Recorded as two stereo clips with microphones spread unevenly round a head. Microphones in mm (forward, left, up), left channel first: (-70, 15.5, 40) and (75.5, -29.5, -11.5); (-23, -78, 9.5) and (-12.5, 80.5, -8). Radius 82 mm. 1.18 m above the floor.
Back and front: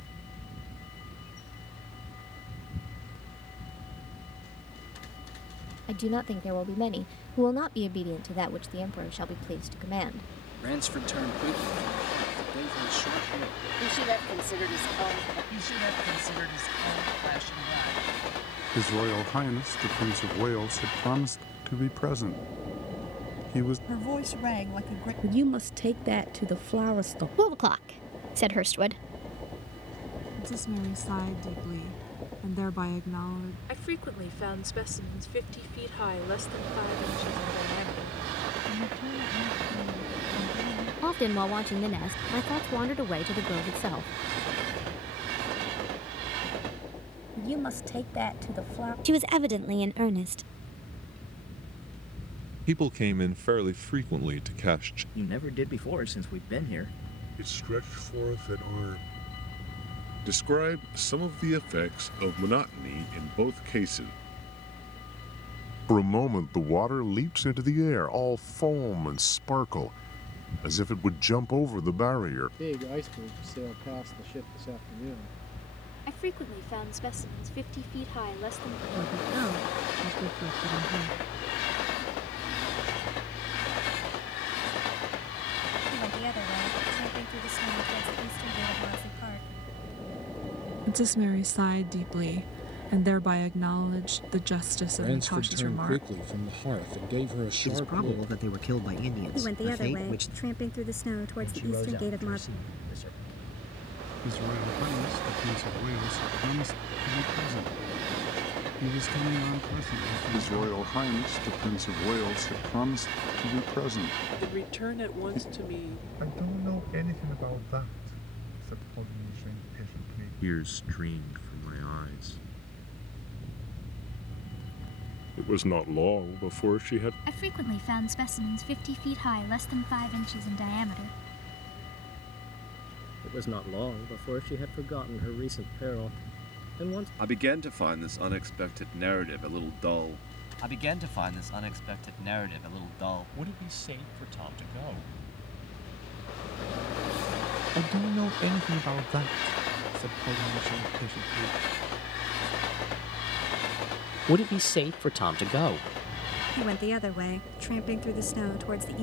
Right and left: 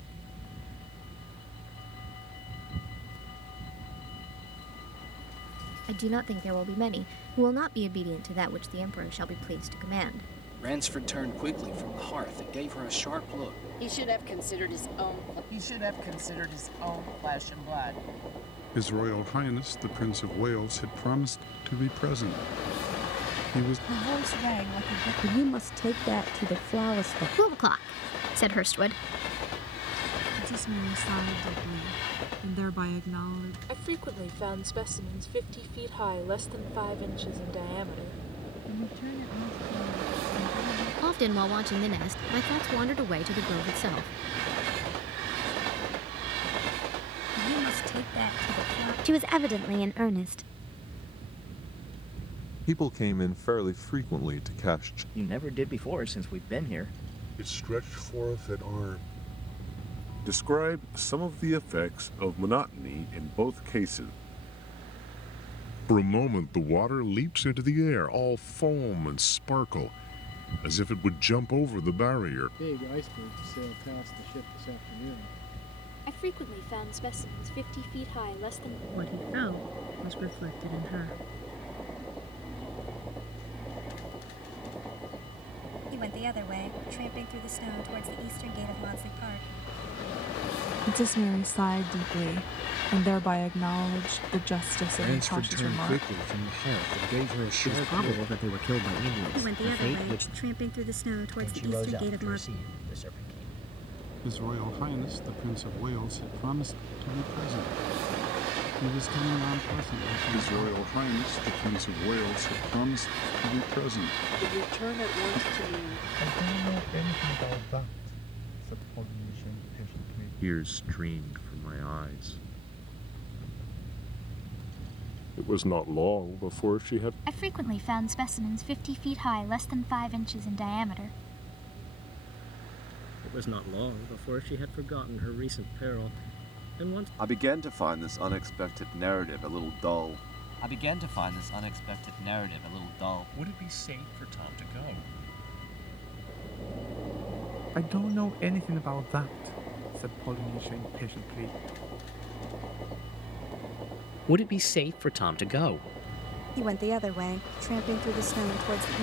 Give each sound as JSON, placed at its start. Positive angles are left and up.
{"t": 5.9, "sound": "a woman speaking", "azimuth_deg": 105}
{"t": 10.6, "sound": "a man speaking", "azimuth_deg": 175}
{"t": 13.8, "sound": "a woman speaking", "azimuth_deg": -135}
{"t": 15.5, "sound": "a woman speaking", "azimuth_deg": 160}
{"t": 18.8, "sound": "a man speaking", "azimuth_deg": -115}
{"t": 23.9, "sound": "a woman speaking", "azimuth_deg": -145}
{"t": 25.2, "sound": "a woman speaking", "azimuth_deg": -20}
{"t": 27.4, "sound": "a woman speaking", "azimuth_deg": -70}
{"t": 30.4, "sound": "a woman speaking", "azimuth_deg": 95}
{"t": 33.7, "sound": "a woman speaking", "azimuth_deg": 150}
{"t": 38.7, "sound": "a woman speaking", "azimuth_deg": -55}
{"t": 41.0, "sound": "a woman speaking", "azimuth_deg": 75}
{"t": 47.4, "sound": "a woman speaking", "azimuth_deg": 90}
{"t": 49.0, "sound": "a woman speaking", "azimuth_deg": 5}
{"t": 52.7, "sound": "a man speaking", "azimuth_deg": -20}
{"t": 55.1, "sound": "a man speaking", "azimuth_deg": 180}
{"t": 57.4, "sound": "a man speaking", "azimuth_deg": -5}
{"t": 60.3, "sound": "a man speaking", "azimuth_deg": 10}
{"t": 65.9, "sound": "a man speaking", "azimuth_deg": -120}
{"t": 72.6, "sound": "a man speaking", "azimuth_deg": -105}
{"t": 76.1, "sound": "a woman speaking", "azimuth_deg": -145}
{"t": 78.9, "sound": "a woman speaking", "azimuth_deg": 55}
{"t": 85.9, "sound": "a woman speaking", "azimuth_deg": 125}
{"t": 90.9, "sound": "a woman speaking", "azimuth_deg": -15}
{"t": 95.0, "sound": "a man speaking", "azimuth_deg": 45}
{"t": 97.7, "sound": "a man speaking", "azimuth_deg": -170}
{"t": 99.3, "sound": "a woman speaking", "azimuth_deg": 90}
{"t": 101.4, "sound": "a man speaking", "azimuth_deg": 175}
{"t": 104.2, "sound": "a man speaking", "azimuth_deg": 20}
{"t": 110.3, "sound": "a man speaking", "azimuth_deg": -125}
{"t": 114.4, "sound": "a woman speaking", "azimuth_deg": -170}
{"t": 116.2, "sound": "a man speaking", "azimuth_deg": -40}
{"t": 120.4, "sound": "a man speaking", "azimuth_deg": 170}
{"t": 125.4, "sound": "a man speaking", "azimuth_deg": -160}
{"t": 127.3, "sound": "a woman speaking", "azimuth_deg": 170}
{"t": 133.2, "sound": "a man speaking", "azimuth_deg": 95}
{"t": 137.2, "sound": "a man speaking", "azimuth_deg": 15}
{"t": 140.6, "sound": "a man speaking", "azimuth_deg": -150}
{"t": 143.3, "sound": "a man speaking", "azimuth_deg": 45}
{"t": 147.8, "sound": "a man speaking", "azimuth_deg": 10}
{"t": 154.3, "sound": "a man speaking", "azimuth_deg": -130}
{"t": 156.6, "sound": "a woman speaking", "azimuth_deg": 155}